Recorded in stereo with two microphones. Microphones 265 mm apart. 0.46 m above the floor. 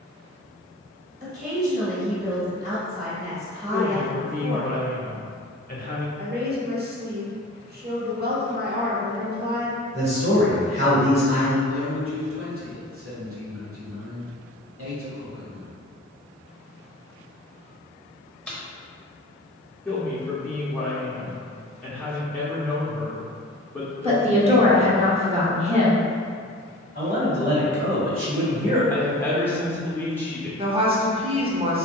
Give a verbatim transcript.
Occasionally, he builds an outside nest high up in the Hindi forehead. Madhyamam. And having I raised my sleeve, showed the wealth of my art, and replied, The story of how these high... Born on June twentieth, seventeen ninety-nine, eight o'clock at night. kill me for being what I am, and having ever known her, but But don't believe Theodora had not forgotten him. I wanted to let it go, but she wouldn't hear of it. I have ever since believed she did. Thou hast appeased my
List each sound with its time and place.
1.2 s a woman speaking: 35° right (ahead or behind), 1.8 m
3.7 s a man speaking: 30° left (ahead or behind), 0.8 m
6.2 s a woman speaking: 35° right (ahead or behind), 0.9 m
9.9 s a man speaking: 35° right (ahead or behind), 1.7 m
11.6 s a man speaking: 50° right (ahead or behind), 1.5 m
18.5 s a snare drum: 5° left (ahead or behind), 0.8 m
19.9 s a man speaking: 5° left (ahead or behind), 0.9 m
24.0 s a woman speaking: 25° right (ahead or behind), 0.8 m
26.9 s a man speaking: 30° right (ahead or behind), 1.9 m
28.9 s a woman speaking: 10° left (ahead or behind), 0.9 m
30.6 s a woman speaking: 20° right (ahead or behind), 0.8 m